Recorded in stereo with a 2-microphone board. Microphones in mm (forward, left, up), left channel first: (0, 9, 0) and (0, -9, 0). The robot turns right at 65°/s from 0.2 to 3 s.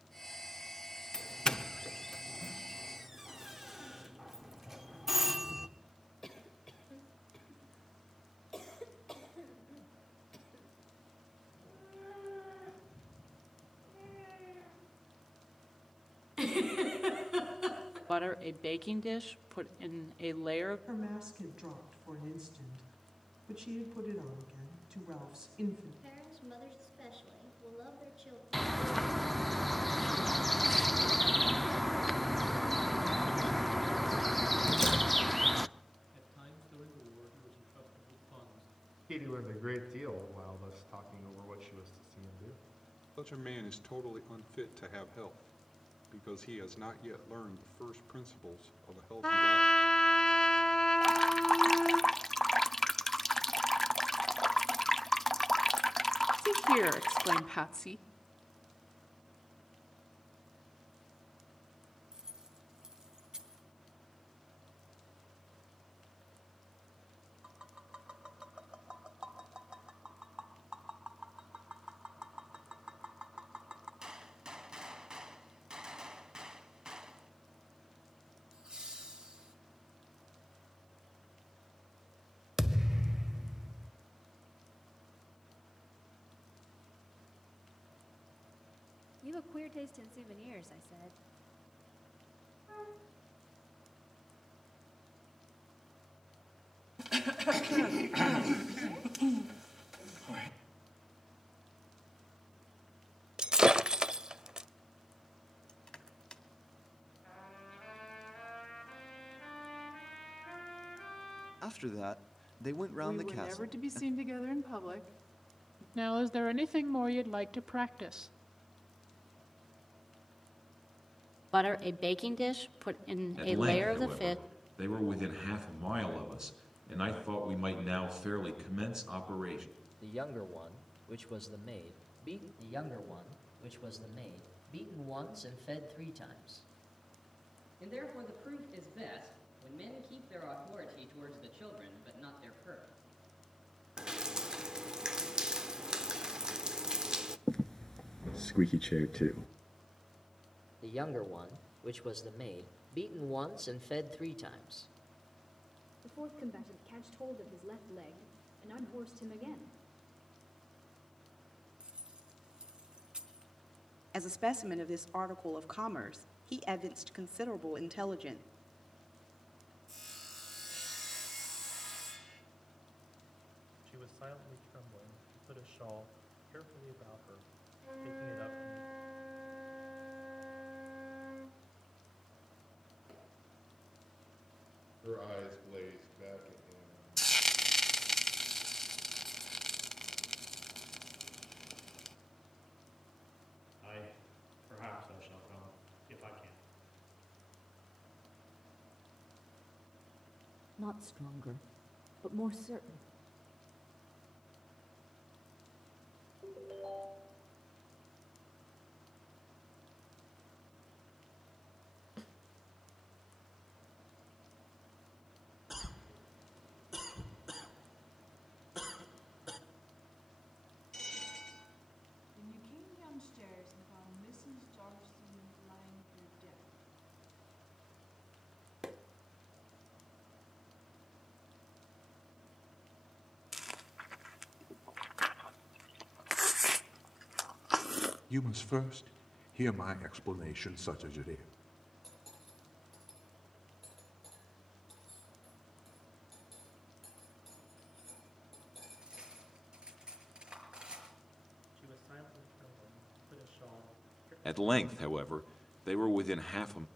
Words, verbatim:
Butter a baking dish, put in a layer. Her mask had dropped for an instant, but she had put it on again to Ralph's infant. Parents, mothers especially, will love their children. At times during the war, he was entrusted with funds. Katie learned a great deal while thus talking over what she was to see him do. Such a man is totally unfit to have health, because he has not yet learned the first principles of a healthy life. See here, exclaimed Patsy. You have a queer taste in souvenirs, I said. After that, they went round we the castle. We were never to be seen together in public. Now, is there anything more you'd like to practice? Butter a baking dish, put in At a length, layer of the however, fish. They were within half a mile of us, and I thought we might now fairly commence operation. The younger one, which was the maid, beat the younger one, which was the maid, beaten once and fed three times. And therefore the proof is best when men keep their authority towards the children, but not their purse. Squeaky chair too. The younger one, which was the maid, beaten once and fed three times. The fourth combatant catched hold of his left leg and unhorsed him again. As a specimen of this article of commerce, he evinced considerable intelligence. She was silently trembling. She put a shawl carefully about her, taking it up from the Her eyes blazed back at him. I, perhaps I shall come, if I can. Not stronger, but more certain. You must first hear my explanation, such as it is. She was silently trembling, put a shawl. At length, however, they were within half a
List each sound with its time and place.
1.1 s a doorbell: 45° left (ahead or behind), 1.5 m; by 5.7 s 20° right (ahead or behind), 1.5 m
6.2 s a cough: 25° left (ahead or behind), 1.9 m
11.5 s a cat meowing: 5° left (ahead or behind), 9.5 m
16.4 s a giggle: 25° right (ahead or behind), 5 m
18.1 s a woman speaking: 10° left (ahead or behind), 0.8 m
20.9 s a woman speaking: 35° right (ahead or behind), 4.5 m
26.0 s a woman speaking: 20° right (ahead or behind), 6.5 m
28.5 s a bird: 5° left (ahead or behind), 0.5 m
34.7 s a door slam: 5° left (ahead or behind), 9.5 m
36.1 s a man speaking: 10° left (ahead or behind), 6 m
39.1 s a man speaking: 30° right (ahead or behind), 4 m
43.2 s a man speaking: 45° left (ahead or behind), 1.2 m
49.2 s a trumpet: 40° left (ahead or behind), 1.1 m
51.0 s dripping: 25° left (ahead or behind), 0.7 m
56.4 s a woman speaking: 40° left (ahead or behind), 0.9 m
62.1 s keys jangling: 40° right (ahead or behind), 3.5 m
67.4 s tapping: 80° right, 2.5 m
74.0 s a gunshot: 55° right (ahead or behind), 1.4 m
78.5 s laughter: 70° right (ahead or behind), 3 m
82.6 s a thud: 30° right (ahead or behind), 0.6 m
89.2 s a woman speaking: 5° left (ahead or behind), 1.3 m
92.7 s a flute: 40° right (ahead or behind), 8 m
97.0 s throat clearing: 25° right (ahead or behind), 1.9 m
103.4 s breaking glass: 55° right (ahead or behind), 0.5 m
105.7 s crushing: 60° left (ahead or behind), 2 m
107.2 s a trumpet: 35° left (ahead or behind), 8.5 m
111.6 s a man speaking: 20° left (ahead or behind), 0.6 m
113.0 s a woman speaking: 15° left (ahead or behind), 1.3 m
116.0 s a woman speaking: 35° right (ahead or behind), 0.7 m
121.5 s a woman speaking: centre (ahead or behind), 0.9 m
123.4 s a man speaking: 30° right (ahead or behind), 5 m
130.0 s a man speaking: 10° left (ahead or behind), 1.5 m
132.6 s a man speaking: centre (ahead or behind), 3 m
137.8 s a man speaking: 45° right (ahead or behind), 9 m
144.0 s dripping: 50° right (ahead or behind), 1.1 m
147.5 s a squeak: 30° left (ahead or behind), 0.6 m
150.8 s a man speaking: 30° left (ahead or behind), 1.4 m
156.0 s a woman speaking: 30° right (ahead or behind), 1.8 m
161.8 s keys jangling: 75° right (ahead or behind), 3.5 m
164.1 s a woman speaking: 40° right (ahead or behind), 1.0 m
169.9 s sawing: 15° left (ahead or behind), 3.5 m
173.9 s a man speaking: 50° right (ahead or behind), 2.5 m
177.8 s a flute: 30° right (ahead or behind), 1.4 m
183.1 s a pop: 10° right (ahead or behind), 7 m
185.0 s a man speaking: 20° right (ahead or behind), 9 m
187.2 s frying: 25° left (ahead or behind), 0.9 m
193.8 s a man speaking: 15° right (ahead or behind), 9.5 m
200.8 s a woman speaking: 35° right (ahead or behind), 1.0 m
206.4 s a ringtone: 65° right (ahead or behind), 8.5 m
212.2 s a snare drum: 5° right (ahead or behind), 1.5 m
215.7 s a cough: 15° right (ahead or behind), 1.8 m
220.9 s a bell: 25° left (ahead or behind), 4.5 m
222.3 s a woman speaking: 40° left (ahead or behind), 3.5 m
228.8 s a pop: 30° right (ahead or behind), 0.8 m
233.5 s chewing: 10° right (ahead or behind), 0.5 m
238.3 s a man speaking: 20° left (ahead or behind), 0.9 m
242.0 s cutlery clinking: centre (ahead or behind), 9.5 m
249.0 s cutlery clinking: 65° right (ahead or behind), 5.5 m
251.8 s a man speaking: 50° right (ahead or behind), 6 m
254.4 s a man speaking: 25° left (ahead or behind), 0.9 m